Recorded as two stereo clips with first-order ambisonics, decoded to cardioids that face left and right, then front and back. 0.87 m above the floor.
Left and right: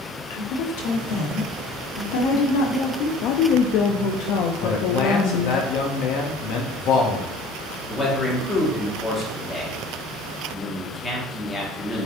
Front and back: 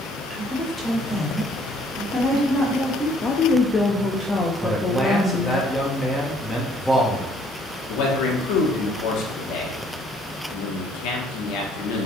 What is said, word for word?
Why do they build hotels? But the glance of that young man meant volume. The weather improved in the course of the day. When we camped in the afternoon,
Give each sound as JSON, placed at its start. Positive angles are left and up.
{"t": 0.3, "sound": "a woman speaking", "azimuth_deg": 90, "distance_m": 1.5}
{"t": 3.2, "sound": "a woman speaking", "azimuth_deg": 70, "distance_m": 0.7}
{"t": 4.6, "sound": "a man speaking", "azimuth_deg": 80, "distance_m": 1.5}
{"t": 7.9, "sound": "a man speaking", "azimuth_deg": 15, "distance_m": 1.7}